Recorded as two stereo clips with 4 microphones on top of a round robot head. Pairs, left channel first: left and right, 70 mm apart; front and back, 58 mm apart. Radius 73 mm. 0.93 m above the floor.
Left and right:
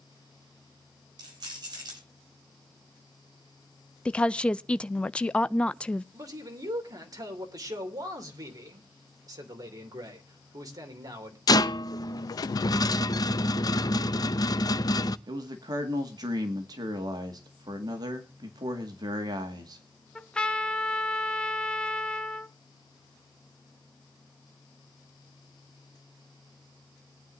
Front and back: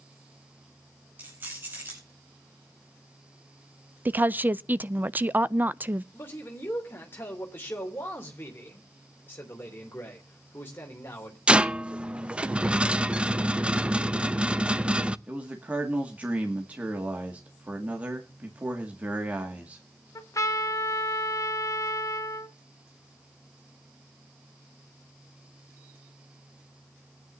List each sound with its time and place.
1.2 s keys jangling: 115° right, 4.5 m
4.0 s a woman speaking: 150° left, 0.5 m
6.1 s a man speaking: 60° right, 3 m
11.5 s a rattle: 110° left, 0.7 m
15.3 s a man speaking: 110° right, 2 m
20.1 s a trumpet: 15° left, 1.4 m